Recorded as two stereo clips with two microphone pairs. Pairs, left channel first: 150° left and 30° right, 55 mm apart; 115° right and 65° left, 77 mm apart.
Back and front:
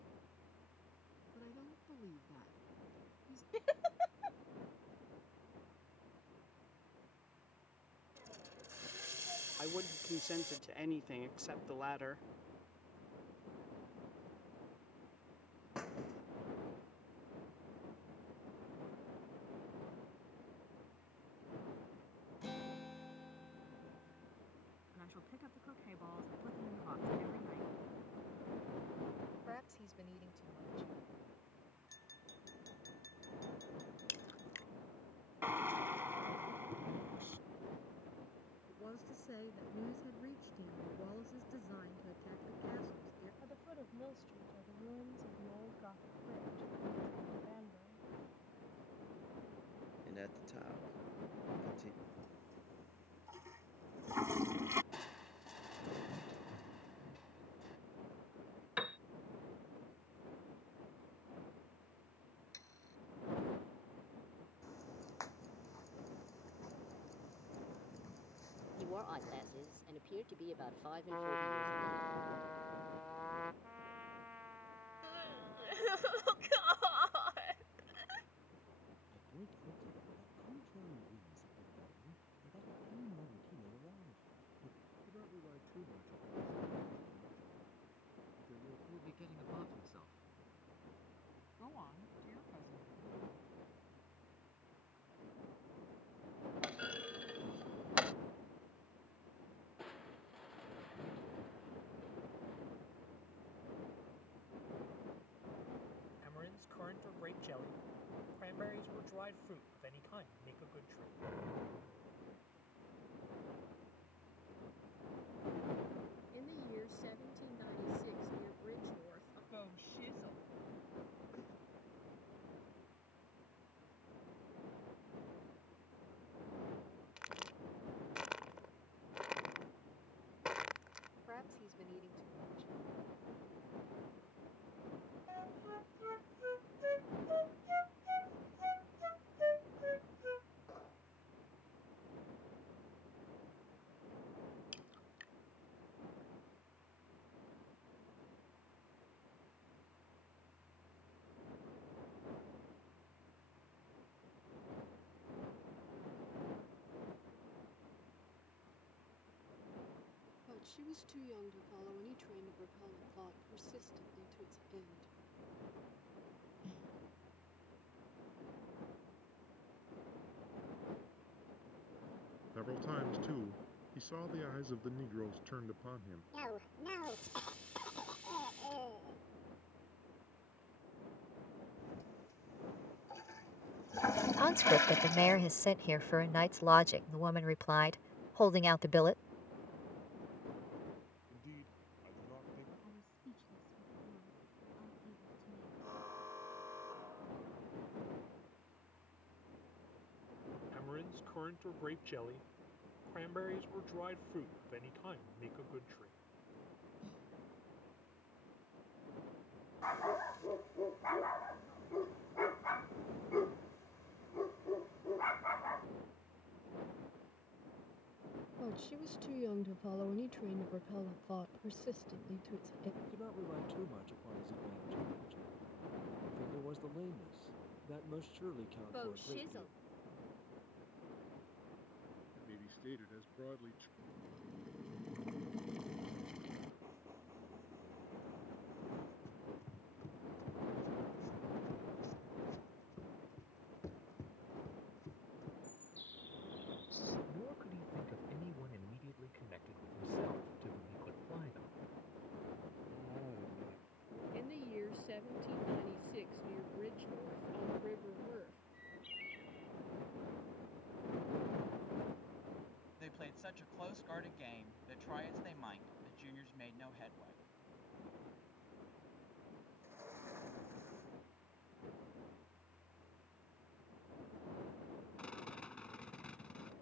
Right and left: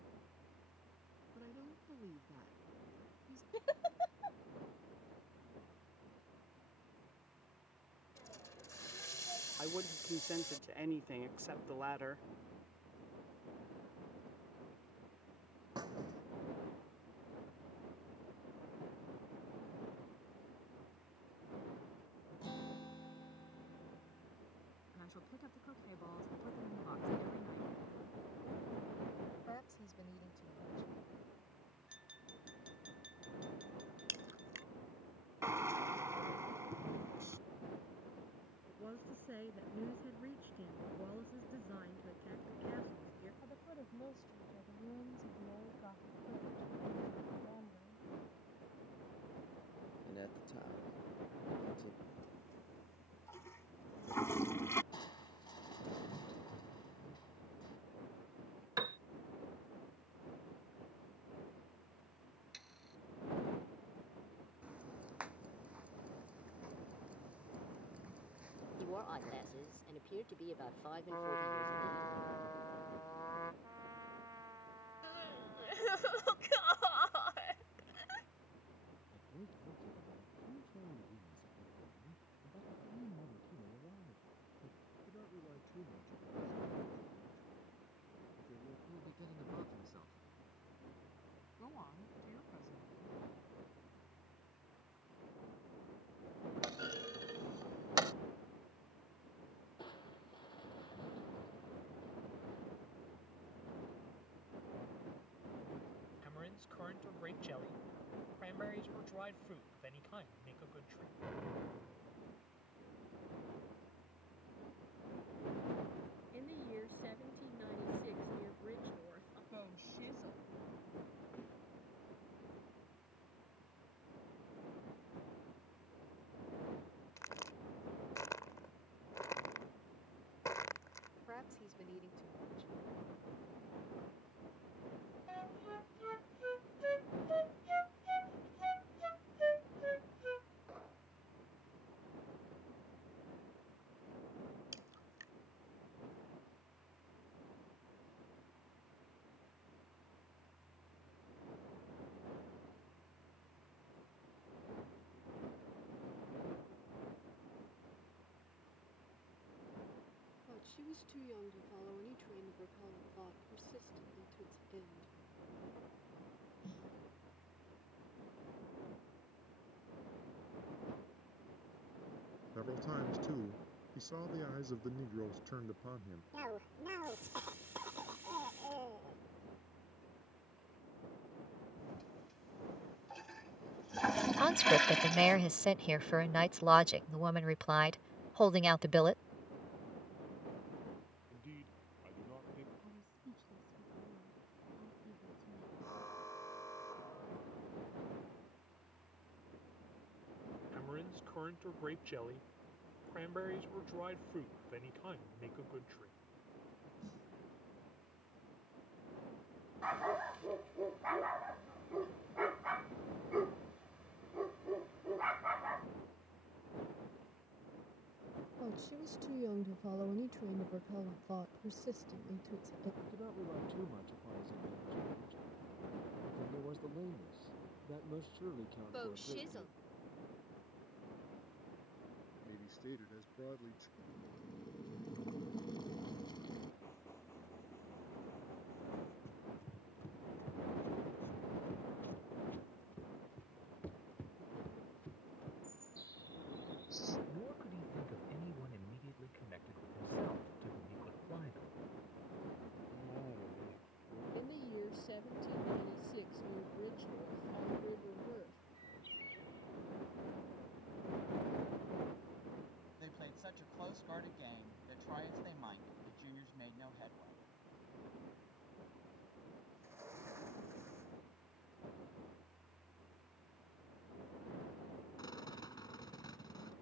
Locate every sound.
1.4 s a woman speaking: 120° left
3.5 s a giggle: 130° right
8.2 s a hiss: 65° right
9.6 s a man speaking: 30° left
15.8 s a squeak: 45° left
22.4 s a guitar: 120° right
24.9 s a woman speaking: 80° right
29.5 s a woman speaking: 110° right
31.9 s tapping: 140° left
34.1 s a crack: 110° left
35.4 s a drill: 15° left
38.7 s a woman speaking: 130° left
43.4 s a woman speaking: 120° right
50.0 s a man speaking: 125° right
52.0 s a toilet flushing: 60° right
54.9 s crushing: 115° right
58.8 s a piano: 35° left
62.5 s sawing: 150° left
64.6 s ticking: 140° left
68.8 s a woman speaking: 60° right
71.1 s a trumpet: 145° right
73.6 s a trumpet: 25° left
75.0 s crying: 65° right
79.1 s a man speaking: 125° right
85.0 s a man speaking: 70° right
88.9 s a man speaking: 40° left
91.6 s a woman speaking: 165° right
96.6 s a clunk: 30° left
99.8 s crushing: 120° right
106.2 s a man speaking: 170° left
111.2 s an explosion: 10° right
116.3 s a woman speaking: 130° left
119.5 s a woman speaking: 110° left
121.3 s a thud: straight behind
127.2 s a crack: 100° right
131.3 s a woman speaking: straight ahead
135.3 s a flute: 10° right
140.7 s knocking: 140° left
144.7 s a crack: 25° left
160.5 s a woman speaking: 85° right
166.6 s a snare drum: 100° right
172.6 s a man speaking: 35° left
176.3 s a cough: 100° left
181.8 s a toilet flushing: 160° left
184.4 s a woman speaking: 140° left
191.3 s a man speaking: 130° left
192.8 s a woman speaking: 75° left
195.8 s a car horn: 65° right
200.7 s a man speaking: 120° left
207.0 s a snare drum: 30° left
209.8 s a dog barking: 135° left
218.6 s a woman speaking: 80° left
223.0 s a man speaking: 50° left
228.9 s a woman speaking: 160° left
232.3 s a man speaking: 155° right
234.0 s boiling: 105° right
236.8 s knocking: 60° right
239.2 s running footsteps: 170° right; by 245.5 s 170° left
245.6 s a bird: 155° right
247.3 s a man speaking: 170° right
252.9 s a cough: 65° right
254.3 s a woman speaking: 95° right
258.7 s a bird: 100° right
263.0 s a woman speaking: 70° left
269.8 s a sliding door: 10° left
275.2 s a rattle: 140° right